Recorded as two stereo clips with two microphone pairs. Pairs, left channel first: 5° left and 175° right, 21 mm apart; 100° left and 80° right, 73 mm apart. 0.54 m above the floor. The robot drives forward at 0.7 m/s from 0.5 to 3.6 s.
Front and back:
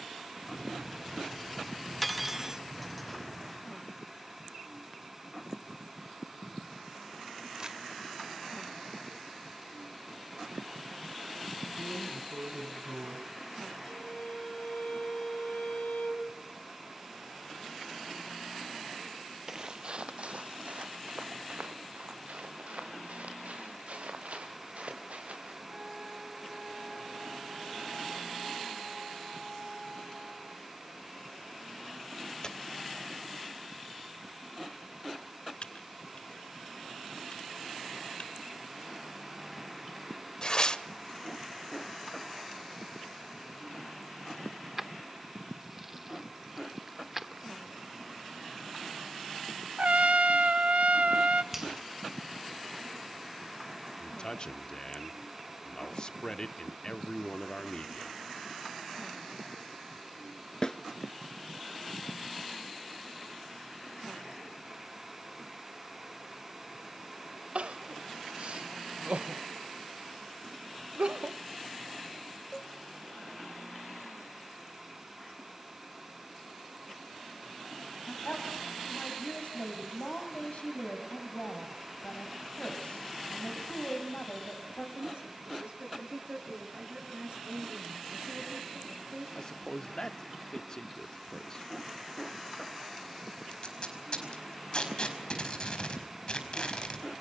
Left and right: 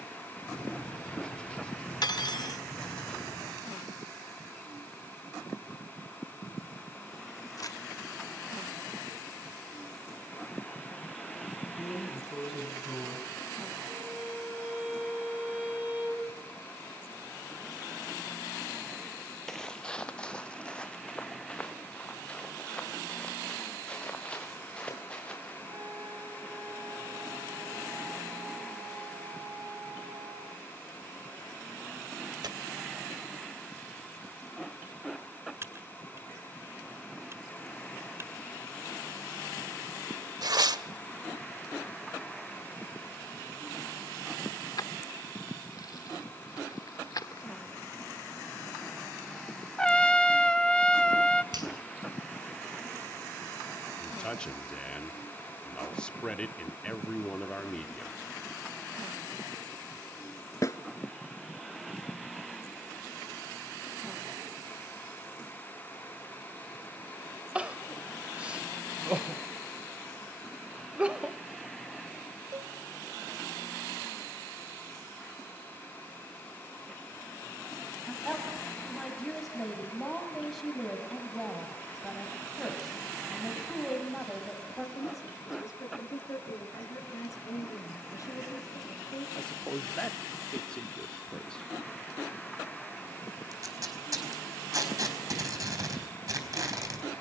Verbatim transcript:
Touch him, Dan, and I'll spread it in every one of our media. My dearest lady, long may she live and well, but a curse on the cruel mother that hearkens to the bitter ear of your last ending, I suppose that fits into its place.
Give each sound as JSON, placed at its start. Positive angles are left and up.
{"t": 2.0, "sound": "cutlery clinking", "azimuth_deg": 85, "distance_m": 0.6}
{"t": 7.6, "sound": "crumpling", "azimuth_deg": 125, "distance_m": 2.5}
{"t": 11.8, "sound": "a drawer", "azimuth_deg": -175, "distance_m": 3.5}
{"t": 13.8, "sound": "a violin", "azimuth_deg": -5, "distance_m": 7.5}
{"t": 19.5, "sound": "footsteps", "azimuth_deg": 170, "distance_m": 0.5}
{"t": 25.7, "sound": "a flute", "azimuth_deg": -110, "distance_m": 3.5}
{"t": 32.4, "sound": "tearing paper", "azimuth_deg": -55, "distance_m": 0.7}
{"t": 35.6, "sound": "typing on a keyboard", "azimuth_deg": -30, "distance_m": 1.4}
{"t": 40.4, "sound": "tearing paper", "azimuth_deg": -55, "distance_m": 0.7}
{"t": 44.8, "sound": "keys jangling", "azimuth_deg": 105, "distance_m": 1.1}
{"t": 49.8, "sound": "a trumpet", "azimuth_deg": 175, "distance_m": 0.8}
{"t": 51.5, "sound": "a finger snap", "azimuth_deg": -100, "distance_m": 5.5}
{"t": 54.0, "sound": "a man speaking", "azimuth_deg": 25, "distance_m": 1.0}
{"t": 60.6, "sound": "a snare drum", "azimuth_deg": 55, "distance_m": 1.1}
{"t": 67.5, "sound": "crying", "azimuth_deg": -155, "distance_m": 0.8}
{"t": 72.5, "sound": "a cowbell", "azimuth_deg": -70, "distance_m": 0.5}
{"t": 78.1, "sound": "a woman speaking", "azimuth_deg": 10, "distance_m": 3.5}
{"t": 85.0, "sound": "a woman speaking", "azimuth_deg": 140, "distance_m": 8.0}
{"t": 89.3, "sound": "a man speaking", "azimuth_deg": 30, "distance_m": 0.8}
{"t": 93.5, "sound": "tape being pulled", "azimuth_deg": -45, "distance_m": 4.5}